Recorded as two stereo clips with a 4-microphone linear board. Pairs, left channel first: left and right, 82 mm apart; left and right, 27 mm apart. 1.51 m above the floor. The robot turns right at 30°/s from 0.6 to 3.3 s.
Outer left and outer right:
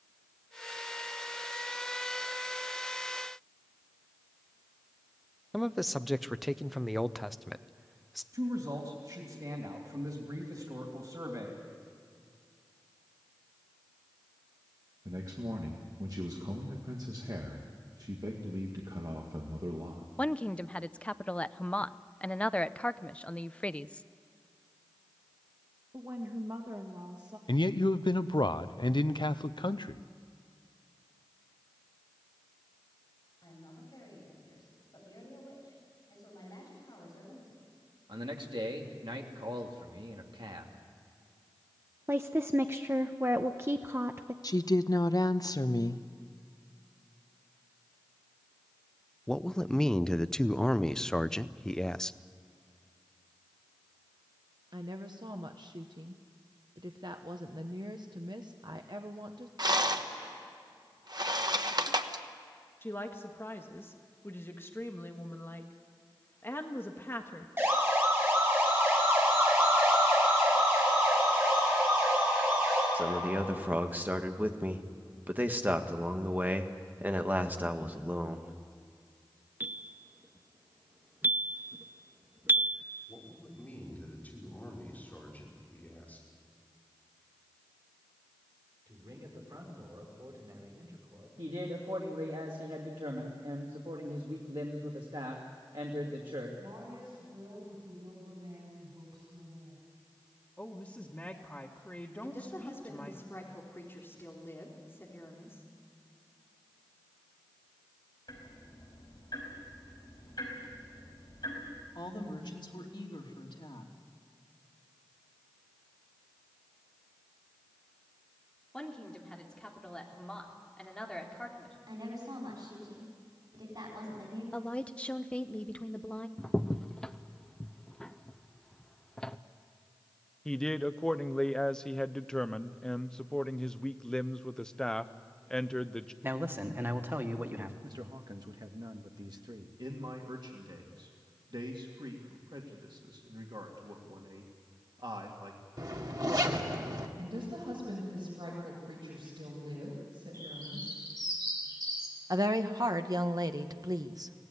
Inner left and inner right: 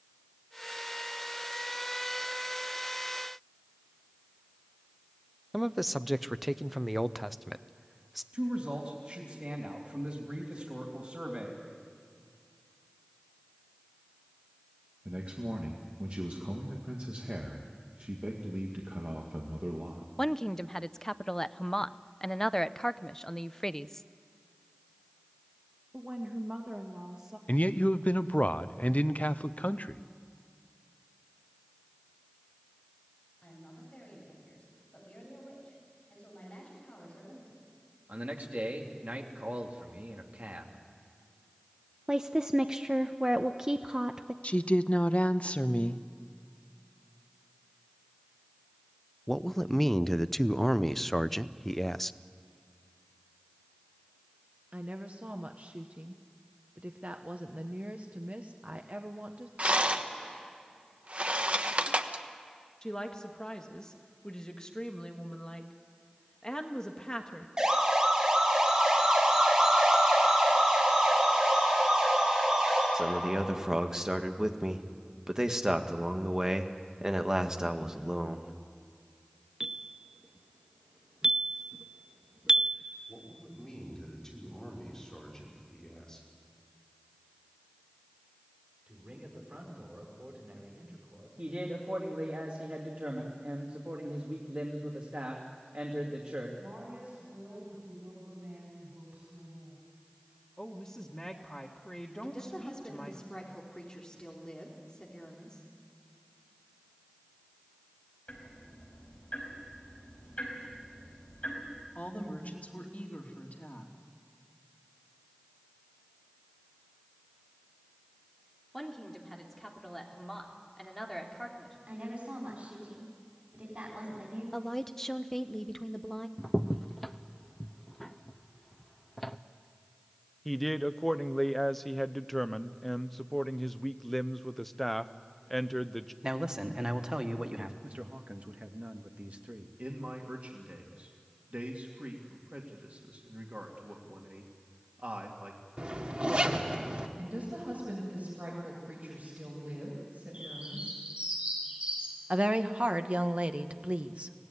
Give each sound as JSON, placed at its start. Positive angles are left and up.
{"t": 5.5, "sound": "a man speaking", "side_deg": 0, "distance_m": 0.7}
{"t": 8.3, "sound": "a man speaking", "side_deg": -45, "distance_m": 3.0}
{"t": 15.1, "sound": "a man speaking", "side_deg": -50, "distance_m": 1.9}
{"t": 20.2, "sound": "a woman speaking", "side_deg": 15, "distance_m": 0.5}
{"t": 25.9, "sound": "a woman speaking", "side_deg": -45, "distance_m": 1.7}
{"t": 27.5, "sound": "a man speaking", "side_deg": 70, "distance_m": 0.7}
{"t": 33.4, "sound": "a woman speaking", "side_deg": 55, "distance_m": 7.5}
{"t": 38.1, "sound": "a man speaking", "side_deg": -75, "distance_m": 2.5}
{"t": 42.1, "sound": "a woman speaking", "side_deg": -30, "distance_m": 0.7}
{"t": 44.4, "sound": "a woman speaking", "side_deg": 50, "distance_m": 0.8}
{"t": 49.3, "sound": "a man speaking", "side_deg": 5, "distance_m": 0.6}
{"t": 54.7, "sound": "a woman speaking", "side_deg": -60, "distance_m": 1.0}
{"t": 59.6, "sound": "a rattle", "side_deg": -55, "distance_m": 1.1}
{"t": 62.8, "sound": "a woman speaking", "side_deg": 30, "distance_m": 1.5}
{"t": 67.6, "sound": "a siren", "side_deg": -30, "distance_m": 4.5}
{"t": 72.9, "sound": "a man speaking", "side_deg": -20, "distance_m": 1.5}
{"t": 79.6, "sound": "a bell", "side_deg": -25, "distance_m": 0.9}
{"t": 83.1, "sound": "a man speaking", "side_deg": 20, "distance_m": 5.5}
{"t": 88.9, "sound": "a man speaking", "side_deg": -50, "distance_m": 5.5}
{"t": 91.4, "sound": "a man speaking", "side_deg": -80, "distance_m": 2.5}
{"t": 96.6, "sound": "a woman speaking", "side_deg": -70, "distance_m": 9.0}
{"t": 100.6, "sound": "a woman speaking", "side_deg": 20, "distance_m": 1.5}
{"t": 102.2, "sound": "a woman speaking", "side_deg": 30, "distance_m": 3.5}
{"t": 108.3, "sound": "ticking", "side_deg": 55, "distance_m": 5.0}
{"t": 112.0, "sound": "a woman speaking", "side_deg": 75, "distance_m": 3.0}
{"t": 118.7, "sound": "a woman speaking", "side_deg": 10, "distance_m": 3.0}
{"t": 121.9, "sound": "a woman speaking", "side_deg": -60, "distance_m": 5.0}
{"t": 124.5, "sound": "a woman speaking", "side_deg": 15, "distance_m": 1.1}
{"t": 126.4, "sound": "a crack", "side_deg": 10, "distance_m": 0.7}
{"t": 130.4, "sound": "a man speaking", "side_deg": 10, "distance_m": 0.8}
{"t": 136.2, "sound": "a man speaking", "side_deg": -25, "distance_m": 1.7}
{"t": 137.8, "sound": "a man speaking", "side_deg": -60, "distance_m": 1.7}
{"t": 139.8, "sound": "a man speaking", "side_deg": -65, "distance_m": 2.5}
{"t": 145.8, "sound": "a zipper", "side_deg": -55, "distance_m": 1.8}
{"t": 147.2, "sound": "a woman speaking", "side_deg": -90, "distance_m": 7.5}
{"t": 150.3, "sound": "a bird", "side_deg": -45, "distance_m": 9.0}
{"t": 152.3, "sound": "a woman speaking", "side_deg": -50, "distance_m": 1.2}